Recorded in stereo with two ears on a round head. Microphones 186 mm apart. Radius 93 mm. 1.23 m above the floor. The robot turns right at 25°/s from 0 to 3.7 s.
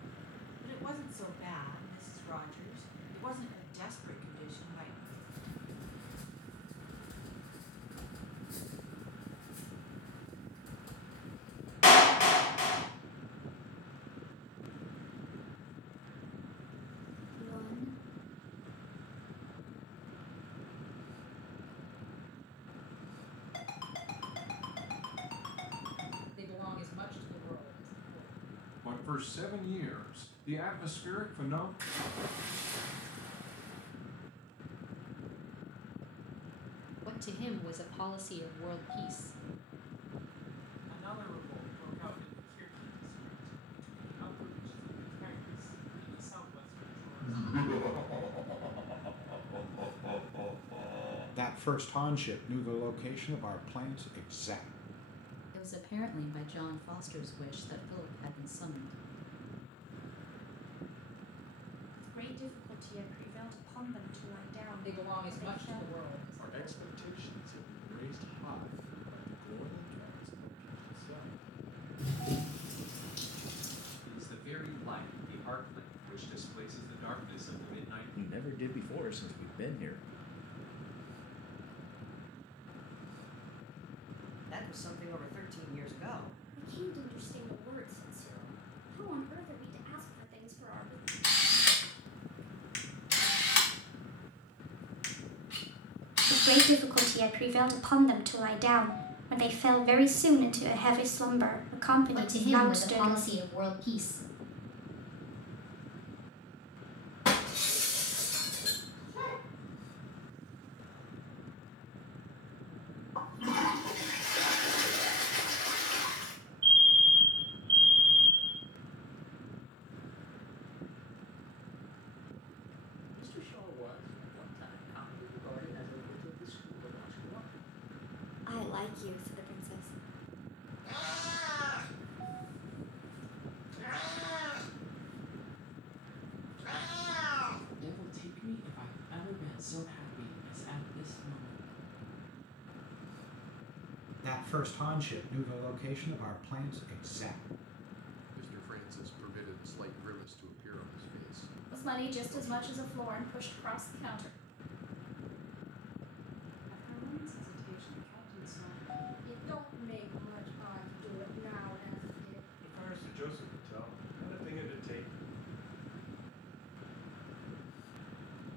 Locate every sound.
0.6 s a woman speaking: 10° left, 1.5 m; by 5.0 s 85° left, 1.5 m
5.0 s writing: 60° left (ahead or behind), 3 m
11.8 s a clap: 35° left (ahead or behind), 1.0 m
17.4 s a woman speaking: 40° left (ahead or behind), 3 m
23.5 s a ringtone: 65° left (ahead or behind), 1.5 m
26.4 s a woman speaking: 55° right (ahead or behind), 0.8 m
28.8 s a man speaking: 75° left (ahead or behind), 1.6 m
31.8 s a splash: 10° right (ahead or behind), 0.6 m
37.0 s a woman speaking: 25° left (ahead or behind), 0.6 m
40.9 s a woman speaking: 50° left (ahead or behind), 2.5 m
47.2 s laughter: 80° left, 1.9 m
51.4 s a man speaking: 25° left (ahead or behind), 0.6 m
55.5 s a woman speaking: 50° left (ahead or behind), 0.8 m
62.0 s a woman speaking: 15° left (ahead or behind), 1.1 m
64.8 s a woman speaking: 35° left (ahead or behind), 1.6 m
66.4 s a man speaking: 75° left (ahead or behind), 0.8 m
72.0 s running footsteps: 25° left (ahead or behind), 1.4 m; by 73.9 s 50° left (ahead or behind), 1.8 m
74.0 s a man speaking: 75° left (ahead or behind), 2 m
78.2 s a man speaking: 40° left (ahead or behind), 0.6 m
84.5 s a man speaking: centre (ahead or behind), 0.9 m
86.6 s a woman speaking: 30° right (ahead or behind), 0.7 m
91.1 s a camera shutter: 55° left (ahead or behind), 1.5 m
96.3 s a woman speaking: 80° right, 0.7 m
102.1 s a woman speaking: 45° left (ahead or behind), 2.5 m
107.2 s breaking glass: 65° left (ahead or behind), 2.5 m
113.2 s a toilet flushing: 65° left (ahead or behind), 2 m
116.6 s a fire alarm: 20° right (ahead or behind), 1.2 m
123.1 s a man speaking: 65° left (ahead or behind), 2.5 m
128.5 s a woman speaking: 25° left (ahead or behind), 0.7 m
130.8 s a cat meowing: 30° left (ahead or behind), 1.4 m
137.8 s a woman speaking: 45° left (ahead or behind), 1.9 m
144.2 s a man speaking: 55° right (ahead or behind), 0.9 m
148.3 s a man speaking: 75° right (ahead or behind), 0.6 m
151.7 s a woman speaking: 50° left (ahead or behind), 2 m
156.7 s a woman speaking: 40° left (ahead or behind), 3 m
159.2 s a woman speaking: 75° left (ahead or behind), 2 m
162.6 s a man speaking: 45° left (ahead or behind), 3 m